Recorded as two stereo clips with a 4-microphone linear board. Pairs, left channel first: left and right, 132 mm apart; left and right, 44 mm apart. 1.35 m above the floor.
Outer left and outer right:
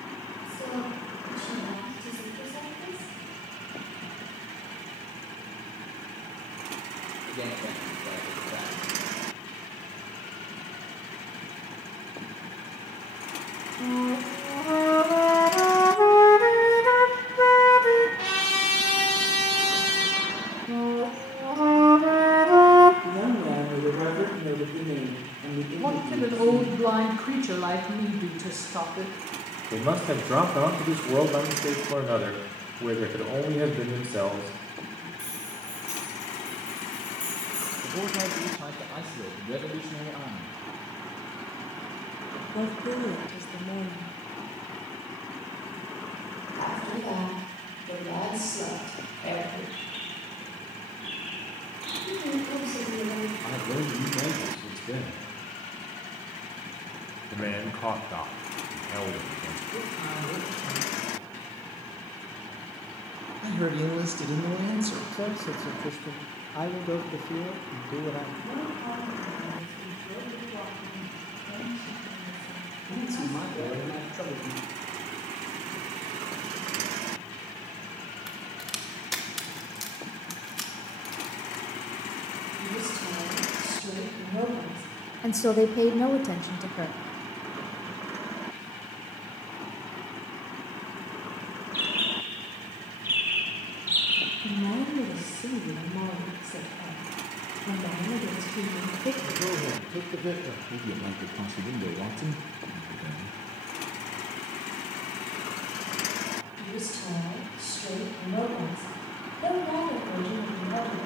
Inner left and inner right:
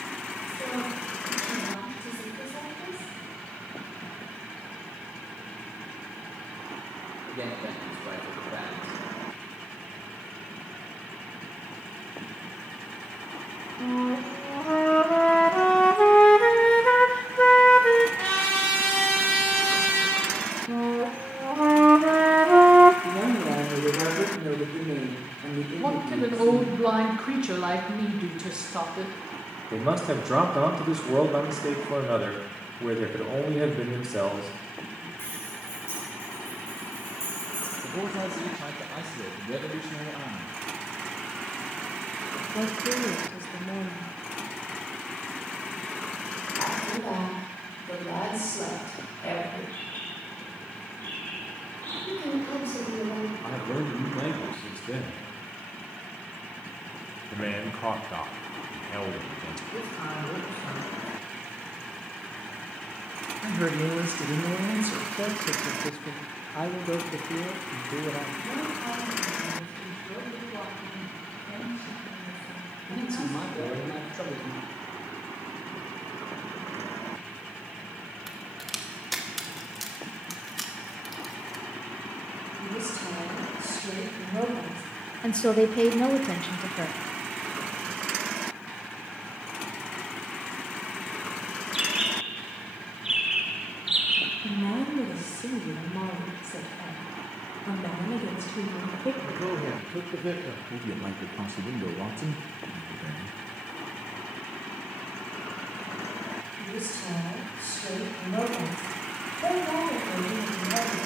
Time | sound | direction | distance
0.5 | a woman speaking | 85° left | 6.5 m
7.3 | a man speaking | 65° right (ahead or behind) | 3 m
13.8 | a flute | 25° left (ahead or behind) | 0.7 m
18.2 | a trumpet | 55° left (ahead or behind) | 3 m
20.7 | a flute | 30° right (ahead or behind) | 0.6 m
23.0 | a woman speaking | 75° right (ahead or behind) | 3 m
25.8 | a woman speaking | 20° right (ahead or behind) | 1.6 m
29.7 | a man speaking | 10° right (ahead or behind) | 1.0 m
35.2 | keys jangling | 70° left (ahead or behind) | 6 m
37.8 | a man speaking | 10° right (ahead or behind) | 1.0 m
42.5 | a woman speaking | 45° left (ahead or behind) | 1.1 m
46.6 | a woman speaking | 80° left | 5.5 m
49.7 | a bird | 70° left (ahead or behind) | 4.5 m
52.0 | a woman speaking | 85° left | 5 m
53.4 | a man speaking | 30° left (ahead or behind) | 1.1 m
57.3 | a man speaking | 15° left (ahead or behind) | 1.0 m
59.7 | a man speaking | 55° left (ahead or behind) | 4 m
63.4 | a man speaking | 50° right (ahead or behind) | 0.9 m
65.1 | a man speaking | 25° left (ahead or behind) | 0.8 m
68.4 | a woman speaking | 85° left | 6.5 m
72.9 | a man speaking | 25° left (ahead or behind) | 2.0 m
78.3 | a crack | centre (ahead or behind) | 0.9 m
82.6 | a woman speaking | 80° right | 2.5 m
85.2 | a woman speaking | 25° left (ahead or behind) | 0.5 m
91.7 | a bird | 15° right (ahead or behind) | 1.2 m
94.4 | a woman speaking | 70° left (ahead or behind) | 2.5 m
99.2 | a man speaking | 35° right (ahead or behind) | 1.0 m
100.7 | a man speaking | 65° right (ahead or behind) | 0.8 m
106.6 | a woman speaking | 60° left (ahead or behind) | 3.5 m